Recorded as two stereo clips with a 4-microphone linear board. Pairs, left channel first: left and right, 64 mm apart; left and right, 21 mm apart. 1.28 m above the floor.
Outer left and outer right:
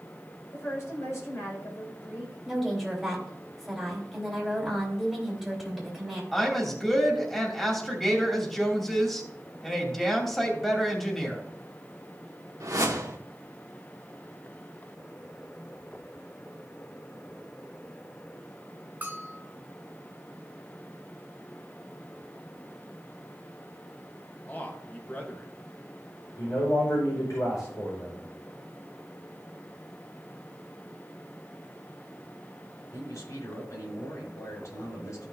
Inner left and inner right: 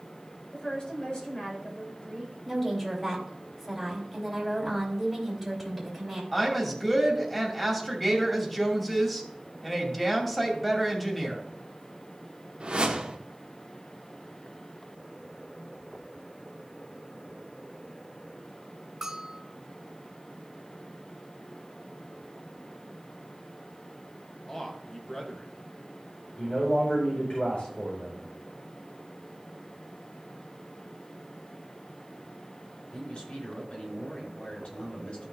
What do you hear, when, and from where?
0.5 s a woman speaking: 45° left (ahead or behind), 5 m
2.5 s a woman speaking: 5° left (ahead or behind), 3 m
6.3 s a woman speaking: 5° left (ahead or behind), 2.5 m
12.6 s a whoosh: 65° right (ahead or behind), 1.4 m
19.0 s a bell: 30° right (ahead or behind), 1.2 m
24.5 s a man speaking: 30° left (ahead or behind), 1.1 m
26.4 s a man speaking: 75° left (ahead or behind), 4.5 m
32.9 s a man speaking: 60° left (ahead or behind), 4 m